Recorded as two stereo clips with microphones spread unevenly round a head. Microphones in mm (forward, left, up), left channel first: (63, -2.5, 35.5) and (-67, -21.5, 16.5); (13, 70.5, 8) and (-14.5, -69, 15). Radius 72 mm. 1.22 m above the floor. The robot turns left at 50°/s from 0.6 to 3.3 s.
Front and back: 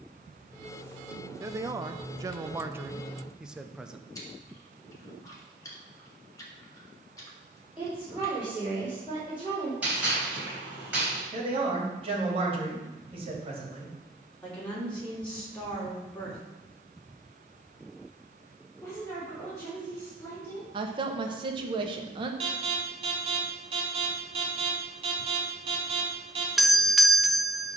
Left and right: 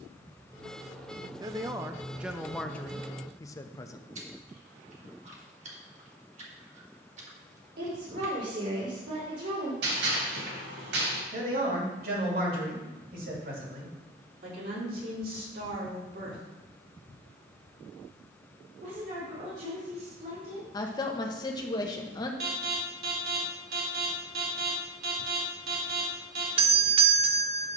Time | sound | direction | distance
1.4 | a man speaking | 140° right | 0.6 m
4.2 | chewing | 55° right | 1.8 m
7.8 | a woman speaking | 90° right | 3 m
9.8 | a gunshot | 90° right | 4 m
11.3 | a man speaking | 125° right | 2.5 m
14.4 | a woman speaking | 70° right | 3 m
18.8 | a woman speaking | 65° right | 3.5 m
20.7 | a woman speaking | 140° left | 1.2 m
22.4 | an alarm | 120° right | 3.5 m
26.6 | a doorbell | 95° right | 0.6 m